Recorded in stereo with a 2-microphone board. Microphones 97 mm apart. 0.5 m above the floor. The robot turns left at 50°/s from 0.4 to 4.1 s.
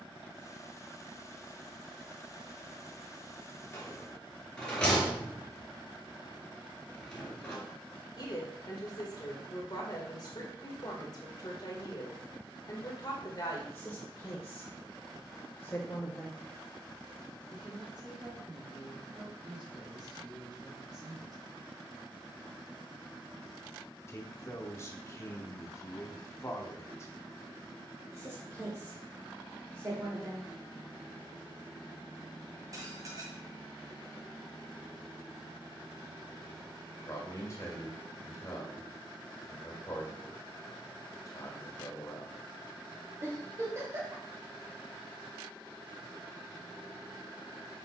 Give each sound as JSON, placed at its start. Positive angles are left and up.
{"t": 3.7, "sound": "a rattle", "side_deg": 25, "distance_m": 2.5}
{"t": 8.2, "sound": "a woman speaking", "side_deg": 50, "distance_m": 1.8}
{"t": 13.7, "sound": "a woman speaking", "side_deg": 20, "distance_m": 1.4}
{"t": 17.5, "sound": "a woman speaking", "side_deg": -50, "distance_m": 4.0}
{"t": 24.1, "sound": "a man speaking", "side_deg": 30, "distance_m": 1.0}
{"t": 28.1, "sound": "a woman speaking", "side_deg": -35, "distance_m": 1.7}
{"t": 32.7, "sound": "dishes clattering", "side_deg": -40, "distance_m": 2.0}
{"t": 36.9, "sound": "a man speaking", "side_deg": 35, "distance_m": 1.7}
{"t": 43.2, "sound": "a giggle", "side_deg": -30, "distance_m": 2.0}